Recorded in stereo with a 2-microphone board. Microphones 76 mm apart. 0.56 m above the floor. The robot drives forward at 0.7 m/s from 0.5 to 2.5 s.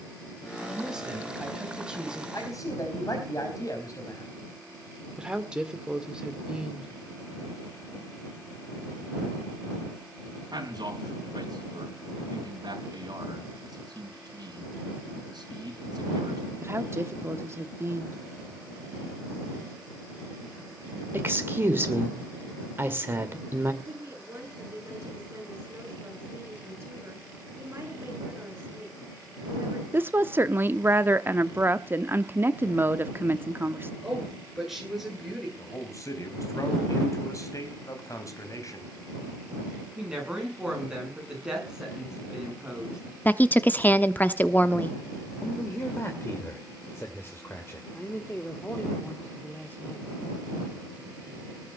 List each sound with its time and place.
0.6 s a man speaking: 10° right (ahead or behind), 5 m
2.3 s a man speaking: 50° left (ahead or behind), 4 m
5.2 s a woman speaking: 10° right (ahead or behind), 1.9 m
10.5 s a man speaking: 60° right (ahead or behind), 4 m
16.6 s a woman speaking: 35° right (ahead or behind), 1.4 m
21.1 s a woman speaking: 30° right (ahead or behind), 2 m
23.8 s a woman speaking: 30° right (ahead or behind), 7 m
29.9 s a woman speaking: 30° right (ahead or behind), 0.7 m
34.0 s a woman speaking: 5° right (ahead or behind), 9.5 m
35.6 s a man speaking: 45° left (ahead or behind), 3.5 m
40.0 s a woman speaking: 10° right (ahead or behind), 7 m
43.2 s a woman speaking: 25° left (ahead or behind), 0.8 m
45.4 s a man speaking: 35° left (ahead or behind), 2.5 m
47.9 s a man speaking: 25° left (ahead or behind), 1.5 m